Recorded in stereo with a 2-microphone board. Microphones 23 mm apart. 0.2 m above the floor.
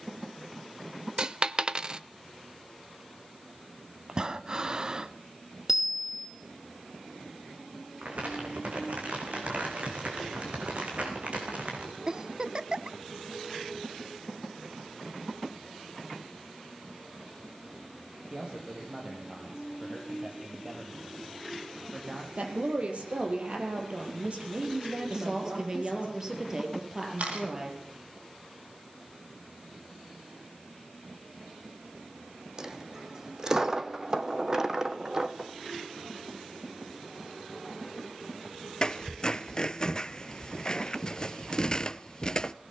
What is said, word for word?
He also put his mother in bonds for her confessing the government. That glorious spell we had out on Miss Maisie's land. The salts give a yellow precipitate with platinum chloride.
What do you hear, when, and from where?
1.2 s a dropped coin: 35° right (ahead or behind), 0.6 m
4.1 s breathing: 35° right (ahead or behind), 0.9 m
5.7 s a bicycle bell: 20° right (ahead or behind), 5.5 m
8.0 s crumpling: 60° right (ahead or behind), 5.5 m
12.1 s a giggle: 35° right (ahead or behind), 0.8 m
18.3 s a man speaking: 35° right (ahead or behind), 5.5 m
22.4 s a woman speaking: 55° right (ahead or behind), 5.5 m
25.1 s a woman speaking: 25° right (ahead or behind), 5 m
27.2 s a camera shutter: 70° right (ahead or behind), 6.5 m
32.6 s a dropped coin: 25° right (ahead or behind), 1.2 m
38.8 s a squeak: 30° left (ahead or behind), 0.7 m